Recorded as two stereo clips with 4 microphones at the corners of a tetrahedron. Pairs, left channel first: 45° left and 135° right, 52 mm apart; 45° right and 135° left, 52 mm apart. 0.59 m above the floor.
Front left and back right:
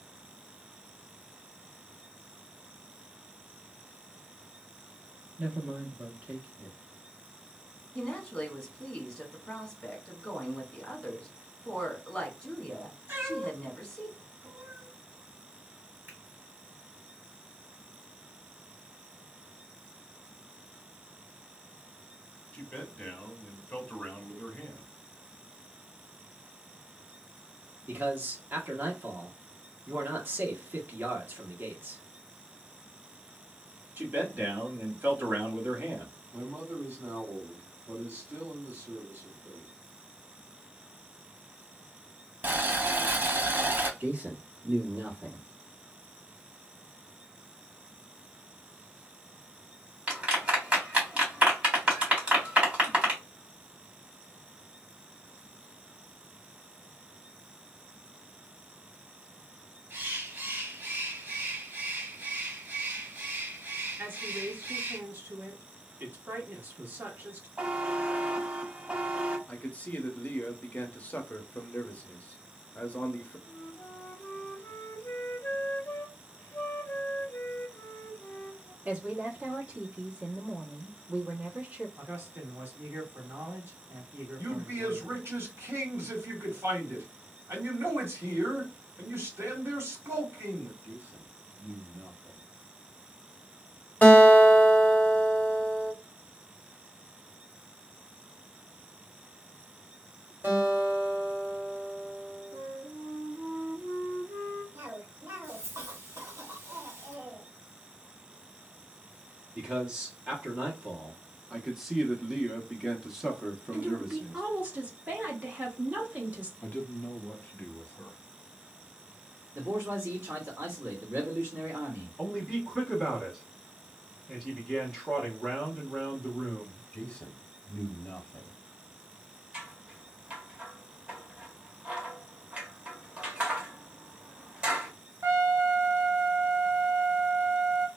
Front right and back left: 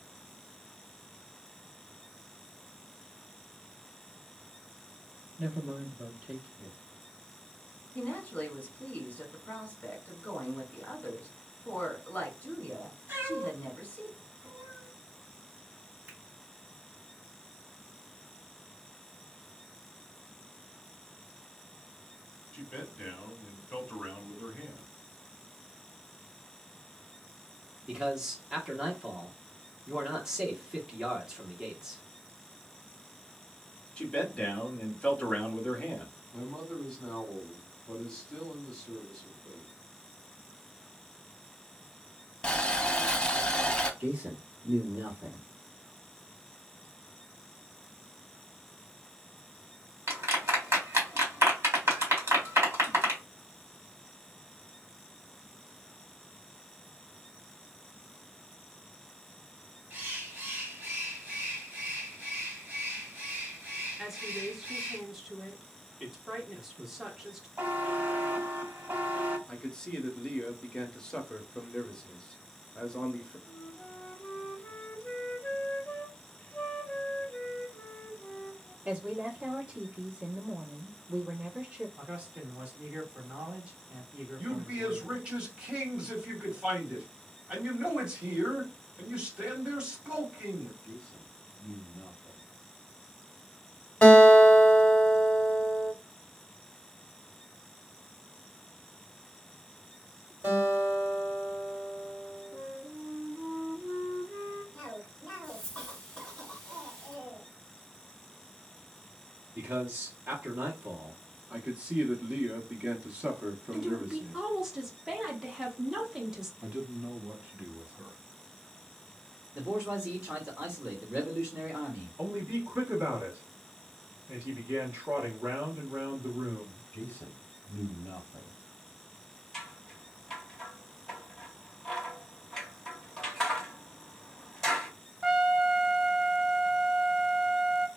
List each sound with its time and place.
5.4 s a man speaking: 165° right, 0.9 m
8.0 s a woman speaking: 25° right, 1.0 m
13.1 s a cat meowing: straight behind, 1.2 m
16.1 s a finger snap: 170° right, 1.6 m
22.5 s a man speaking: 10° left, 1.0 m
27.9 s a man speaking: 150° right, 0.9 m
34.0 s a man speaking: 115° right, 1.2 m
36.3 s a man speaking: 135° right, 1.6 m
42.4 s boiling: 110° right, 0.5 m
44.0 s a man speaking: 175° left, 1.2 m
50.1 s a clap: 160° left, 1.3 m
59.9 s a bird: 175° right, 1.3 m
64.0 s a woman speaking: 145° right, 0.9 m
67.6 s a buzzer: 170° left, 0.6 m
69.5 s a man speaking: 20° left, 0.6 m
73.5 s a flute: 10° left, 0.6 m
78.8 s a woman speaking: 175° left, 1.2 m
82.0 s a man speaking: 165° right, 1.1 m
84.4 s a man speaking: 155° right, 1.3 m
90.8 s a man speaking: 120° right, 1.1 m
94.0 s a guitar: 5° left, 0.9 m
100.4 s a guitar: straight behind, 1.5 m
102.5 s a flute: 165° right, 1.3 m
104.7 s a cough: 120° right, 1.3 m
109.5 s a man speaking: 165° left, 1.0 m
111.5 s a man speaking: 150° left, 0.6 m
113.7 s a woman speaking: 155° right, 0.9 m
116.6 s a man speaking: 85° left, 0.9 m
119.5 s a man speaking: 160° right, 1.5 m
122.2 s a man speaking: 140° left, 1.1 m
126.9 s a man speaking: 10° right, 0.7 m
129.5 s scissors: 120° right, 1.1 m
135.2 s a trumpet: 145° right, 0.5 m